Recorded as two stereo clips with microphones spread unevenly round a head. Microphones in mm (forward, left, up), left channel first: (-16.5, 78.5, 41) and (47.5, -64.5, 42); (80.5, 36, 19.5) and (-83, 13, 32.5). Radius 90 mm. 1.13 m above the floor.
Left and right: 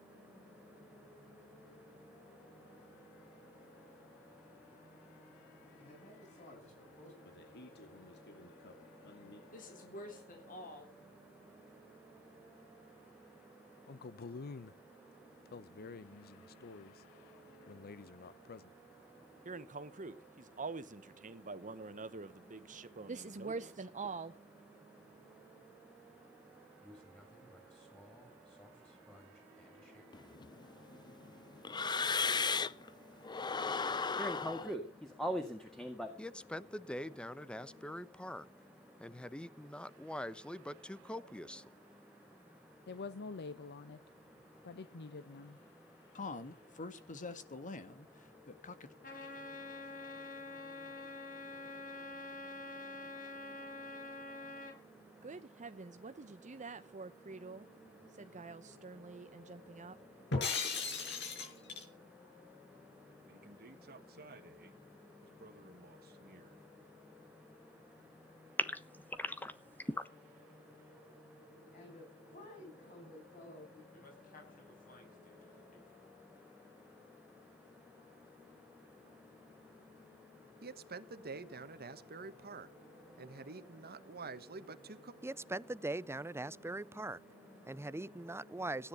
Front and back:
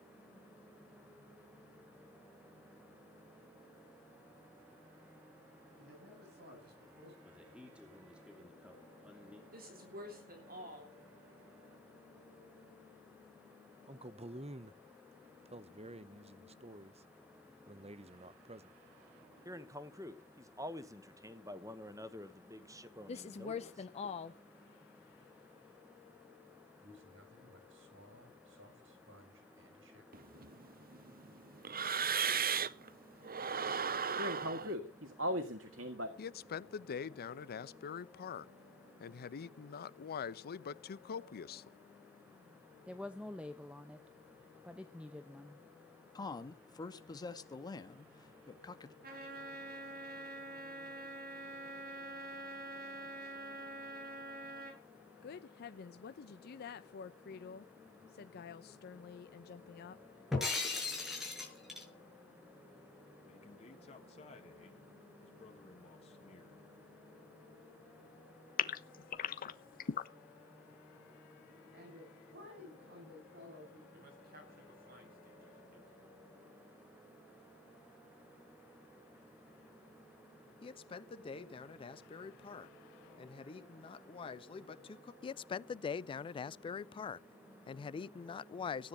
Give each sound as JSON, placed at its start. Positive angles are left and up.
{"t": 5.7, "sound": "a man speaking", "azimuth_deg": 165, "distance_m": 10.0}
{"t": 7.2, "sound": "a man speaking", "azimuth_deg": 105, "distance_m": 2.5}
{"t": 9.5, "sound": "a woman speaking", "azimuth_deg": 155, "distance_m": 4.0}
{"t": 13.9, "sound": "a man speaking", "azimuth_deg": 135, "distance_m": 0.8}
{"t": 19.4, "sound": "a man speaking", "azimuth_deg": -100, "distance_m": 1.2}
{"t": 23.1, "sound": "a woman speaking", "azimuth_deg": -35, "distance_m": 0.8}
{"t": 26.8, "sound": "a man speaking", "azimuth_deg": -165, "distance_m": 4.0}
{"t": 30.1, "sound": "breathing", "azimuth_deg": 170, "distance_m": 0.6}
{"t": 34.2, "sound": "a man speaking", "azimuth_deg": -160, "distance_m": 1.9}
{"t": 36.2, "sound": "a man speaking", "azimuth_deg": 30, "distance_m": 1.0}
{"t": 42.9, "sound": "a woman speaking", "azimuth_deg": 105, "distance_m": 0.9}
{"t": 46.1, "sound": "a man speaking", "azimuth_deg": 75, "distance_m": 1.9}
{"t": 49.0, "sound": "a trumpet", "azimuth_deg": 155, "distance_m": 4.0}
{"t": 55.2, "sound": "a woman speaking", "azimuth_deg": -20, "distance_m": 0.7}
{"t": 60.3, "sound": "breaking glass", "azimuth_deg": 100, "distance_m": 6.0}
{"t": 63.3, "sound": "a man speaking", "azimuth_deg": -45, "distance_m": 1.7}
{"t": 68.6, "sound": "a gasp", "azimuth_deg": 35, "distance_m": 1.2}
{"t": 71.7, "sound": "a woman speaking", "azimuth_deg": 160, "distance_m": 7.5}
{"t": 73.9, "sound": "a man speaking", "azimuth_deg": 155, "distance_m": 7.0}
{"t": 80.6, "sound": "a man speaking", "azimuth_deg": -50, "distance_m": 1.3}
{"t": 85.2, "sound": "a man speaking", "azimuth_deg": 0, "distance_m": 0.5}